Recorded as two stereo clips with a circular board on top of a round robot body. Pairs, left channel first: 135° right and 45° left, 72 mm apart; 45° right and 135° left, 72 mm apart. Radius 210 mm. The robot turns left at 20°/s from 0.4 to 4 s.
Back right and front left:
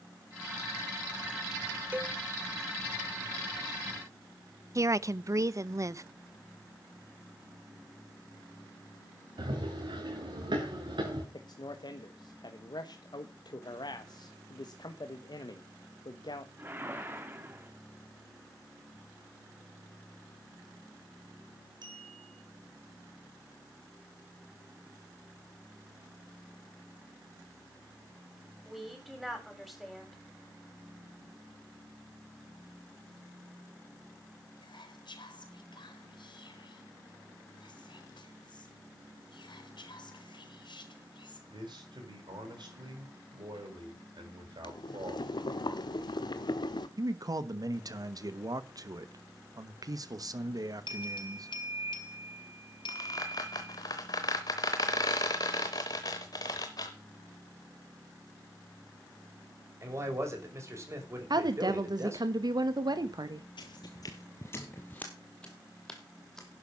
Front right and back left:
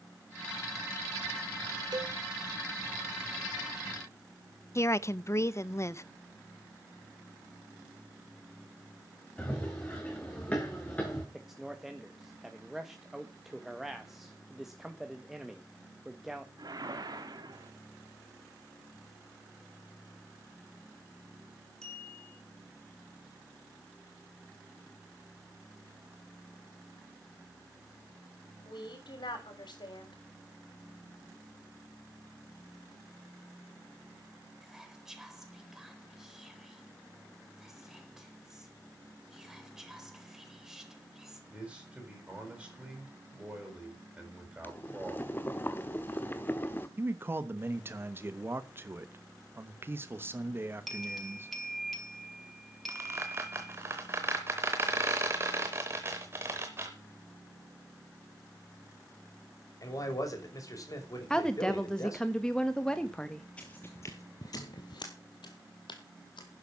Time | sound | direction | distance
1.9 | a cowbell | 110° left | 1.5 m
4.8 | a woman speaking | straight ahead | 0.9 m
9.4 | running footsteps | 25° left | 7.5 m
11.3 | a man speaking | 140° right | 1.6 m
16.6 | a whoosh | 110° left | 3 m
21.8 | a clink | 35° left | 8.5 m
28.6 | a woman speaking | 45° right | 7.5 m
34.6 | whispering | 140° right | 4 m
41.5 | a man speaking | 60° left | 6.5 m
44.6 | boiling | 110° right | 1.0 m
47.0 | a man speaking | 80° left | 1.4 m
50.9 | a bell | 135° right | 5 m
52.9 | a squeak | 170° right | 0.6 m
59.8 | a man speaking | 5° right | 6 m
61.3 | a woman speaking | 35° left | 1.7 m
63.6 | footsteps | 120° right | 1.0 m